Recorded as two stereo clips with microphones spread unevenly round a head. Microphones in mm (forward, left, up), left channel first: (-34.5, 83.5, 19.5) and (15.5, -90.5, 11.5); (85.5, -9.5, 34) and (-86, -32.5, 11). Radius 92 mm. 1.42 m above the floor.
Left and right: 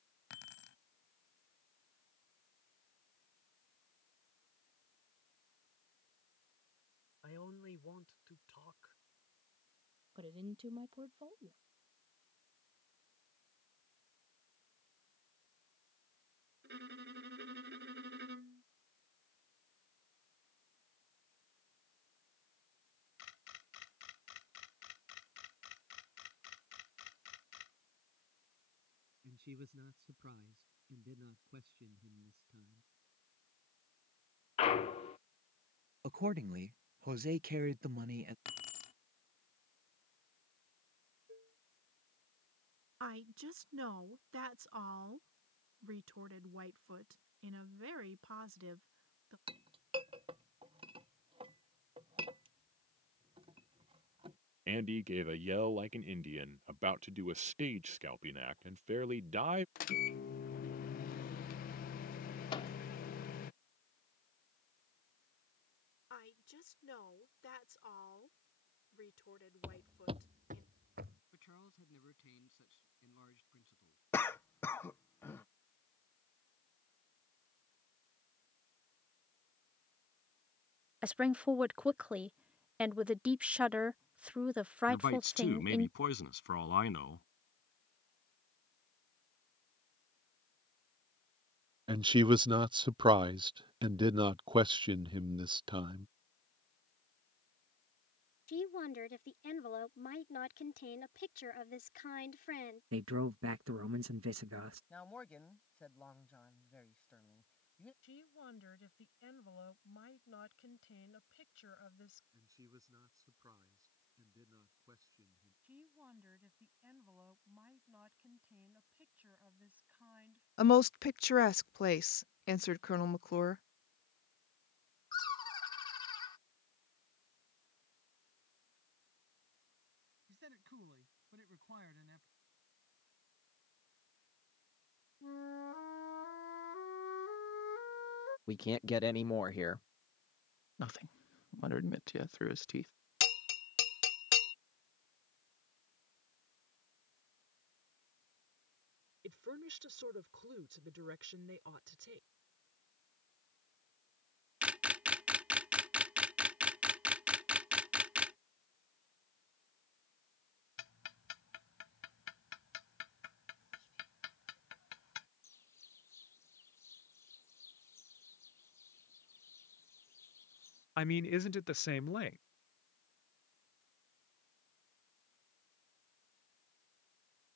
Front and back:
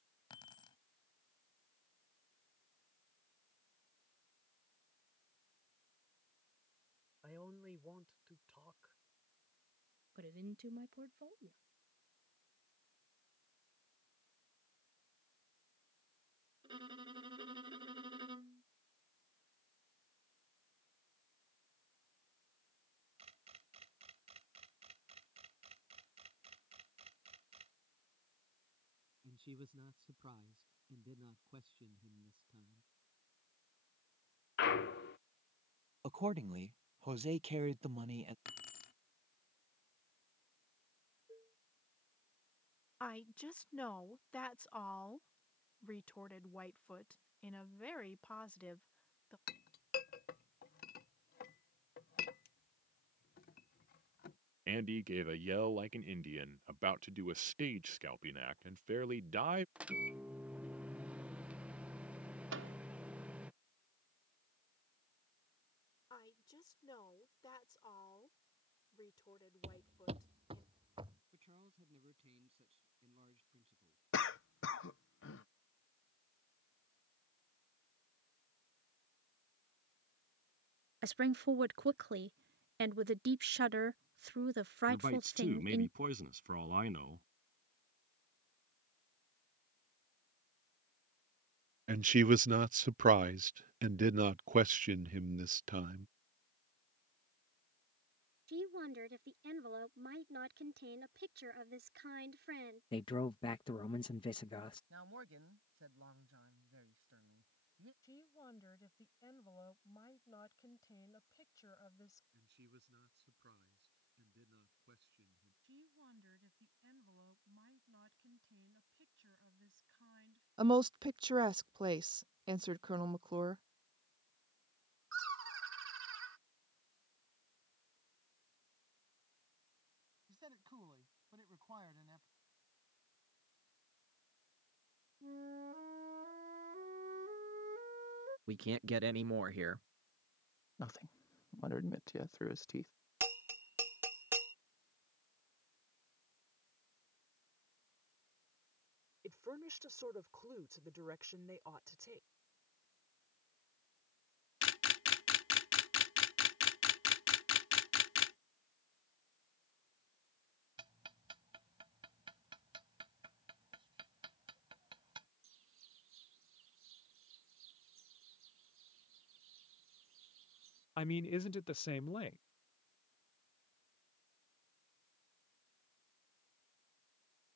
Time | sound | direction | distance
0.3 | keys jangling | 75° left | ?
7.2 | a man speaking | 100° left | ?
10.2 | a woman speaking | 135° right | ?
16.6 | a violin | 110° right | ?
23.2 | a camera shutter | 125° left | ?
29.2 | a man speaking | 110° right | ?
34.6 | a clunk | 45° left | ?
36.0 | a man speaking | 115° right | ?
38.5 | keys jangling | 50° left | ?
41.3 | dishes clattering | 100° right | ?
43.0 | a woman speaking | 75° right | ?
49.5 | a clink | 10° right | ?
54.7 | a man speaking | 125° right | ?
59.8 | a microwave | 100° left | ?
62.5 | a microwave | 170° left | ?
66.1 | a woman speaking | 75° left | ?
69.6 | footsteps | 150° right | ?
71.3 | a man speaking | 125° left | ?
74.1 | a cough | 25° left | ?
81.0 | a woman speaking | 155° right | ?
84.9 | a man speaking | 140° left | ?
91.9 | a man speaking | 135° right | ?
98.5 | a woman speaking | 150° left | ?
102.9 | a man speaking | 55° right | ?
104.9 | a man speaking | 170° right | ?
108.0 | a woman speaking | 80° left | ?
112.3 | a man speaking | 145° right | ?
115.6 | a woman speaking | 155° right | ?
120.6 | a woman speaking | 135° left | ?
125.1 | laughter | 170° left | ?
130.3 | a man speaking | 105° right | ?
135.2 | a flute | 135° left | ?
138.5 | a man speaking | 175° left | ?
140.8 | a woman speaking | 85° left | ?
143.2 | a bell | 105° left | ?
149.2 | a woman speaking | 95° right | ?
154.6 | a camera shutter | 10° left | ?
160.8 | ticking | 120° left | ?
165.4 | a bird | 175° right | ?
171.0 | a man speaking | 70° left | ?